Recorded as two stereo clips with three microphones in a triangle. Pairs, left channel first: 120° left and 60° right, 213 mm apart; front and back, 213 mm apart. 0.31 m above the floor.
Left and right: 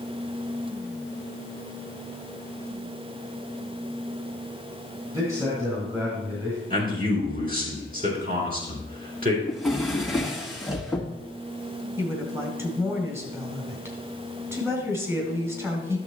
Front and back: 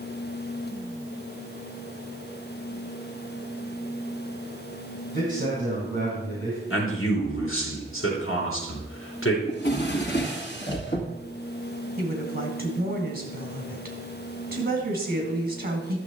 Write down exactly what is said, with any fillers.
And you, Lucy, said Coniston. Take... He would have liked to warn Isabel of it, to let her see at least how he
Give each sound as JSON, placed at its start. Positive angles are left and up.
{"t": 5.1, "sound": "a man speaking", "azimuth_deg": -135, "distance_m": 3.0}
{"t": 6.7, "sound": "a man speaking", "azimuth_deg": -10, "distance_m": 3.5}
{"t": 9.5, "sound": "a drawer", "azimuth_deg": 30, "distance_m": 1.7}
{"t": 12.0, "sound": "a woman speaking", "azimuth_deg": -135, "distance_m": 2.5}